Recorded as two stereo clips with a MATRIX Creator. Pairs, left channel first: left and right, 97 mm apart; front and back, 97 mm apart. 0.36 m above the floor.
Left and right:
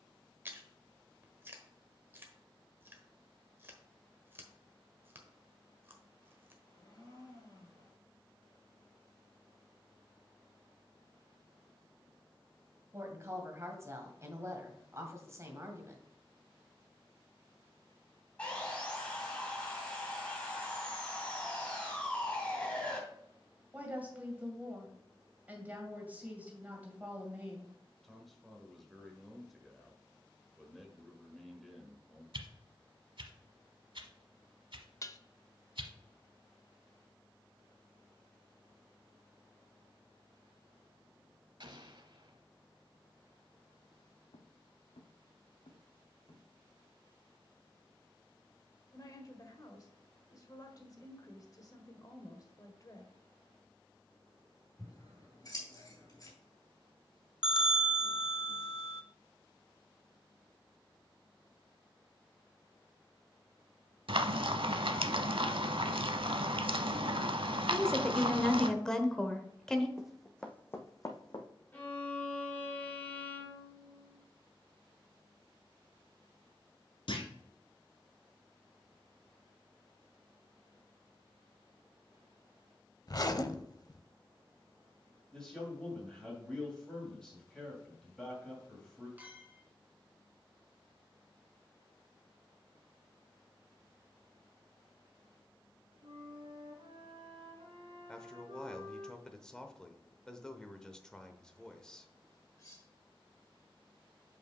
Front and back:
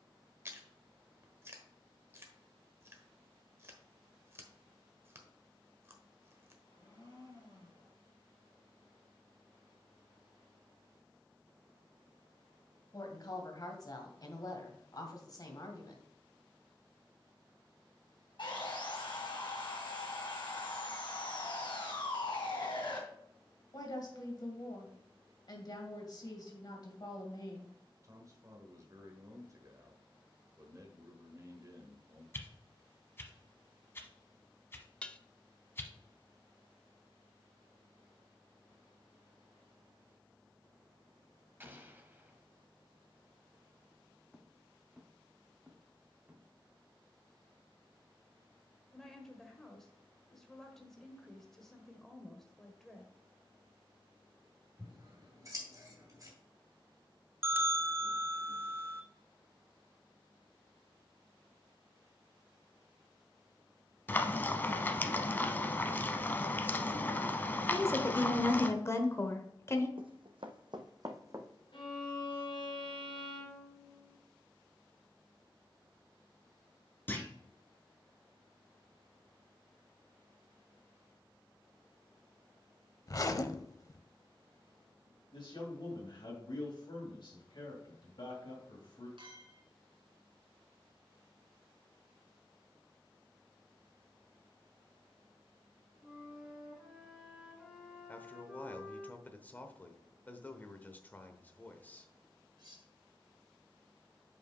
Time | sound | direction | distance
0.5 | chewing | 140° right | 1.2 m
6.6 | a blender | 40° left | 3 m
12.9 | a woman speaking | 35° right | 1.7 m
18.4 | sawing | 15° left | 3 m
23.7 | a woman speaking | 20° right | 2.5 m
28.0 | a man speaking | straight behind | 1.2 m
32.3 | a whoosh | 65° right | 1.0 m
35.0 | dishes clattering | 70° left | 0.6 m
41.6 | an explosion | 115° right | 0.9 m
44.3 | footsteps | 80° left | 1.2 m
48.9 | a woman speaking | 85° left | 1.5 m
54.8 | scissors | 130° left | 3.5 m
57.4 | a bell | 110° left | 0.6 m
64.1 | frying | 70° right | 0.6 m
67.7 | a woman speaking | 15° left | 1.0 m
70.0 | running footsteps | 170° right | 0.9 m
71.7 | a violin | 20° left | 2.5 m
77.1 | a clunk | 70° left | 1.4 m
83.1 | a zipper | 50° left | 0.7 m
85.3 | a man speaking | 10° left | 2.5 m
89.2 | a clink | 160° right | 1.8 m
96.0 | a flute | 100° right | 1.5 m
98.1 | a man speaking | 20° left | 0.8 m
102.6 | cutlery clinking | 145° left | 3 m